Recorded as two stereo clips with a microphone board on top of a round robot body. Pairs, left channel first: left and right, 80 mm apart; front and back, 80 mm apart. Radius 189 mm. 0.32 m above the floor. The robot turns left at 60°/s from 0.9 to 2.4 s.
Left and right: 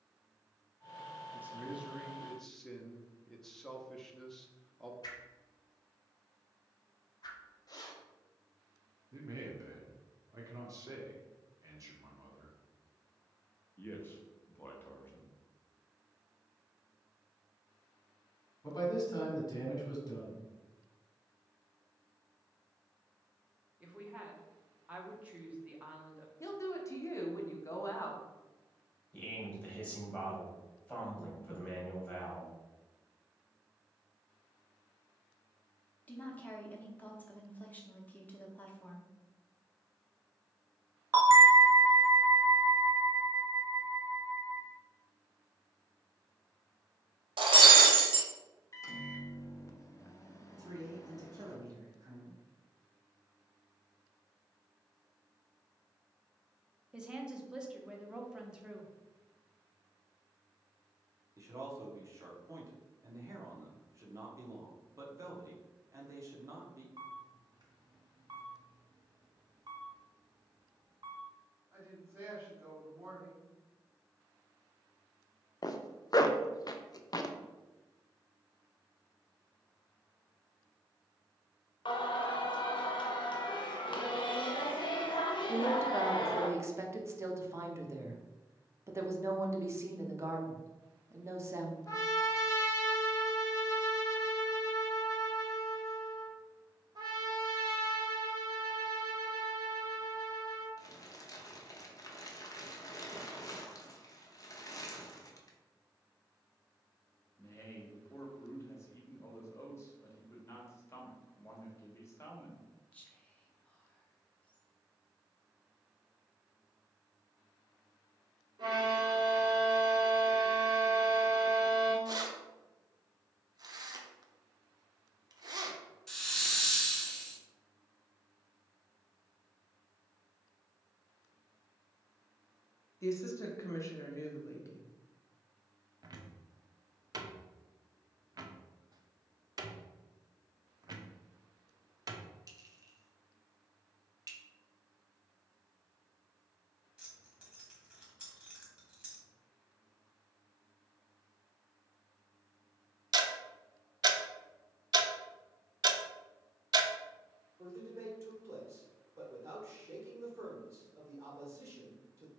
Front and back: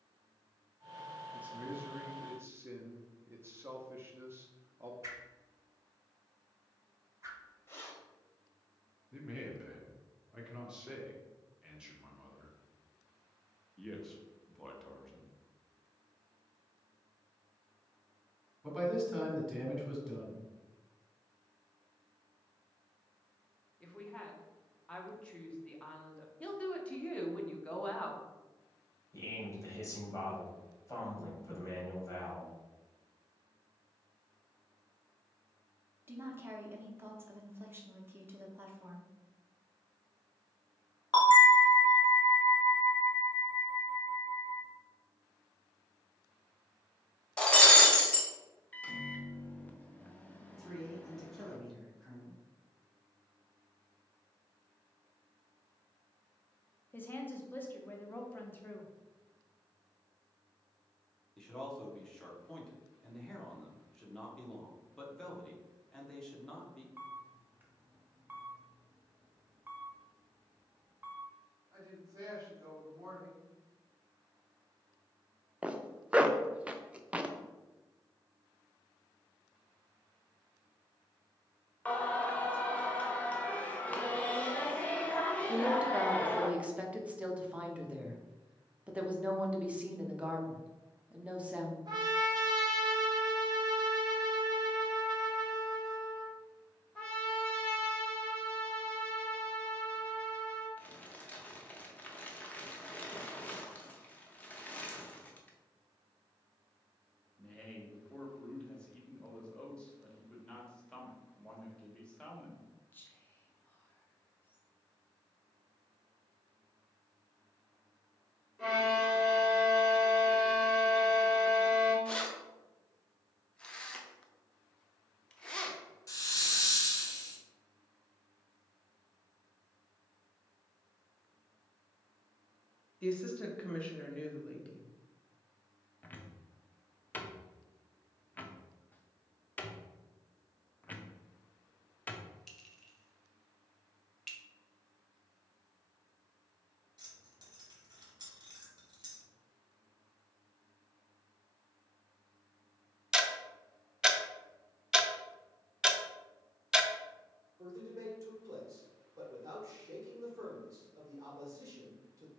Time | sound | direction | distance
1.3 | a man speaking | 125° right | 0.9 m
5.0 | a whoosh | 125° left | 0.7 m
7.7 | keys jangling | 55° left | 1.2 m
9.1 | a man speaking | 105° right | 1.1 m
13.8 | a man speaking | 85° left | 1.0 m
18.6 | a man speaking | 95° left | 1.9 m
23.8 | a woman speaking | 50° right | 1.1 m
26.4 | a woman speaking | 65° left | 1.0 m
29.1 | a man speaking | 25° left | 1.7 m
36.1 | a woman speaking | 145° left | 1.0 m
41.1 | a bell | 30° right | 0.7 m
47.4 | breaking glass | 80° right | 0.8 m
48.7 | a microwave | 60° left | 0.8 m
50.6 | a man speaking | 85° right | 1.4 m
56.9 | a woman speaking | 25° right | 0.9 m
61.4 | a man speaking | 80° right | 1.3 m
67.0 | a camera shutter | 115° right | 0.9 m
71.7 | a woman speaking | 150° right | 1.9 m
75.6 | a zipper | 110° left | 0.6 m
81.8 | singing | 70° left | 0.5 m
85.5 | a woman speaking | 115° right | 0.9 m
91.9 | a trumpet | 140° left | 0.8 m
97.0 | a trumpet | 75° right | 1.7 m
100.8 | crumpling | 65° left | 1.0 m
107.4 | a man speaking | 70° left | 1.5 m
112.9 | whispering | 35° left | 0.9 m
118.6 | a violin | 85° right | 2 m
122.0 | keys jangling | 75° right | 0.8 m
126.1 | a hiss | 10° left | 1.1 m
133.0 | a woman speaking | 70° left | 1.0 m
136.0 | a cupboard door | 65° right | 0.6 m
142.5 | a clink | 85° right | 1.0 m
147.0 | keys jangling | 165° right | 1.5 m
153.1 | ticking | 100° right | 0.6 m
157.6 | a man speaking | 140° right | 1.7 m